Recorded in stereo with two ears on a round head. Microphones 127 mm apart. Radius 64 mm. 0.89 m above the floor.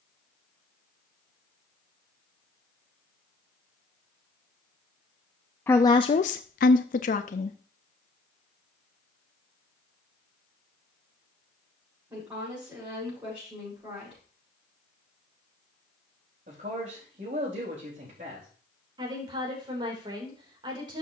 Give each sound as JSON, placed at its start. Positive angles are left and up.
{"t": 5.7, "sound": "a woman speaking", "side_deg": 15, "distance_m": 0.6}
{"t": 12.1, "sound": "a woman speaking", "side_deg": -20, "distance_m": 5.5}
{"t": 16.5, "sound": "a man speaking", "side_deg": -50, "distance_m": 4.0}
{"t": 19.0, "sound": "a woman speaking", "side_deg": -30, "distance_m": 3.0}